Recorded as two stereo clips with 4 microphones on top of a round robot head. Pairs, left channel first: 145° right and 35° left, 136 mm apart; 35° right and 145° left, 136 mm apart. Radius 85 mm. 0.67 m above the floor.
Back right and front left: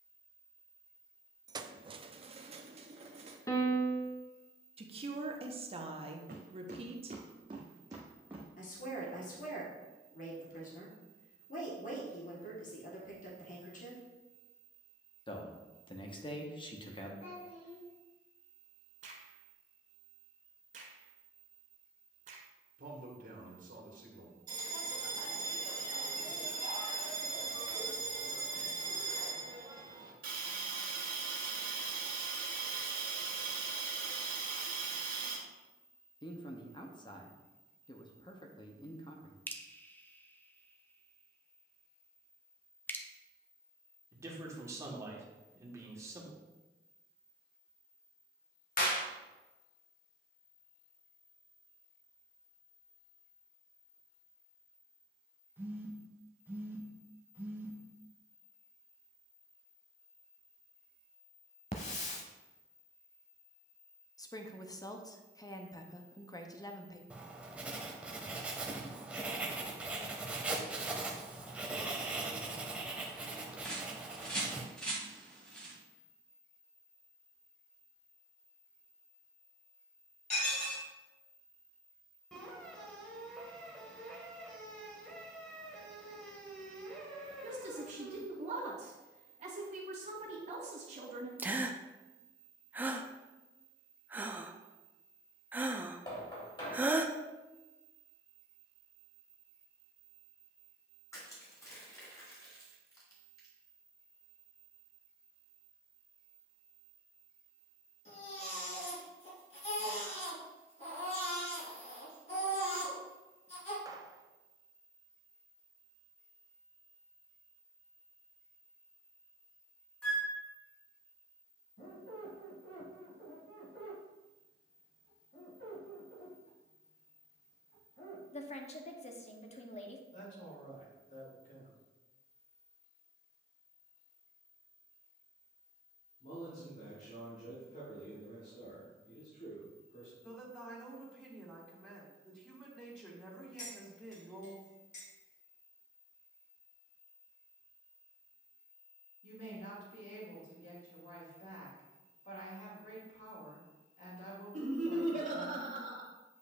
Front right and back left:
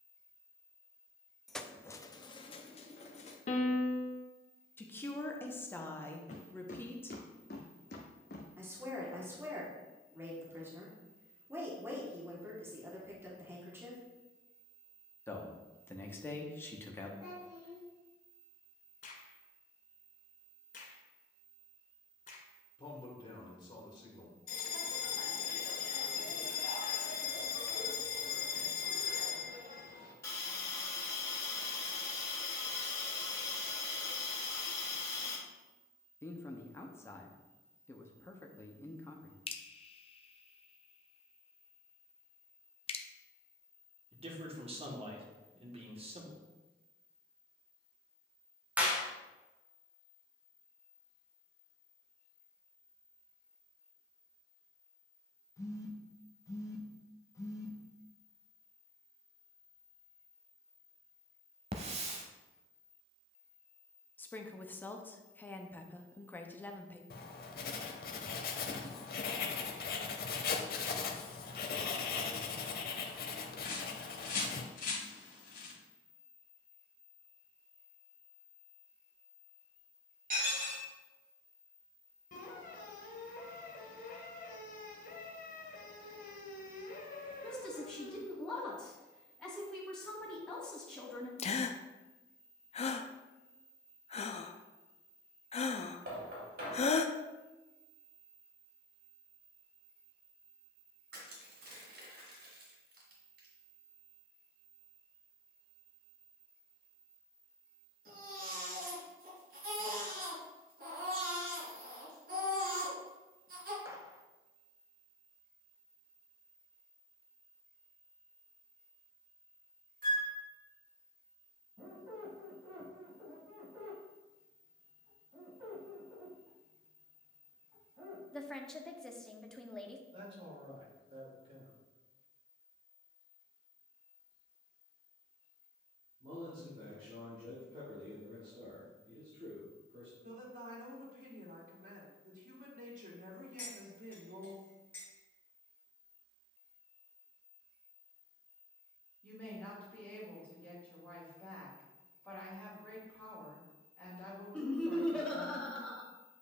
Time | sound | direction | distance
1.5 | keys jangling | 55° left | 0.5 m
3.5 | a piano | 75° right | 0.7 m
4.8 | a woman speaking | 35° left | 1.1 m
6.3 | footsteps | 5° left | 1.8 m
8.6 | a woman speaking | 145° right | 1.5 m
15.3 | a man speaking | 105° right | 1.2 m
17.2 | a child speaking | 150° right | 1.7 m
19.0 | a crack | 5° right | 1.1 m
22.8 | a man speaking | 25° left | 1.7 m
24.5 | a bell | 30° right | 1.4 m
30.2 | a hiss | 35° left | 1.9 m
36.2 | a man speaking | 100° right | 0.8 m
39.5 | dripping | 70° right | 0.6 m
44.1 | a man speaking | 100° left | 1.6 m
48.8 | a clap | 135° right | 1.7 m
55.6 | a phone buzzing | 20° right | 1.1 m
61.7 | a hiss | straight behind | 0.6 m
64.2 | a woman speaking | 105° right | 0.7 m
67.1 | writing | 45° right | 0.6 m
73.6 | a bird | 60° right | 1.9 m
80.3 | dishes clattering | 175° left | 3.5 m
82.3 | a squeak | 60° right | 1.6 m
87.4 | a woman speaking | 50° left | 1.7 m
91.4 | a gasp | 40° right | 0.6 m
96.1 | knocking | 155° left | 3.5 m
101.1 | crushing | 145° left | 2 m
108.0 | a baby crying | 170° left | 3.5 m
113.8 | a gunshot | 85° left | 0.9 m
120.0 | a flute | 135° left | 2.5 m
121.8 | a squeak | 150° right | 2.5 m
128.3 | a woman speaking | 120° right | 1.0 m
130.1 | a man speaking | 170° right | 2.5 m
136.2 | a man speaking | 165° right | 3 m
140.2 | a woman speaking | 135° left | 2 m
143.6 | cutlery clinking | 110° right | 2.5 m
149.2 | a woman speaking | 115° right | 3 m
154.5 | laughter | 50° left | 2 m